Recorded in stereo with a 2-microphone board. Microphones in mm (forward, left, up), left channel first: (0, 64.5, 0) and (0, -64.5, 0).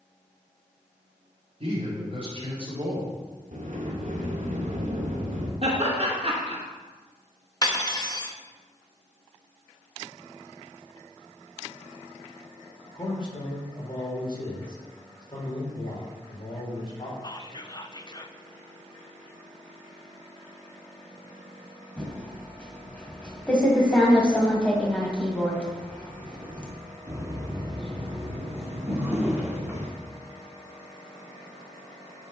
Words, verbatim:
He had the best chance of all. Cornerstone of all this is, stumbling block of all this power. This is the sound of someone taking on a keyboard.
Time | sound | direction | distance
1.6 | a man speaking | 50° right (ahead or behind) | 3.5 m
3.5 | a sliding door | 80° right | 1.8 m
5.6 | laughter | 50° right (ahead or behind) | 1.6 m
7.6 | cutlery clinking | 30° left (ahead or behind) | 0.8 m
12.9 | a man speaking | 40° left (ahead or behind) | 3.5 m
17.2 | whispering | 35° left (ahead or behind) | 0.6 m
22.0 | typing on a keyboard | 10° left (ahead or behind) | 1.9 m
27.1 | footsteps | 20° right (ahead or behind) | 1.4 m
28.9 | a drawer | 10° right (ahead or behind) | 1.6 m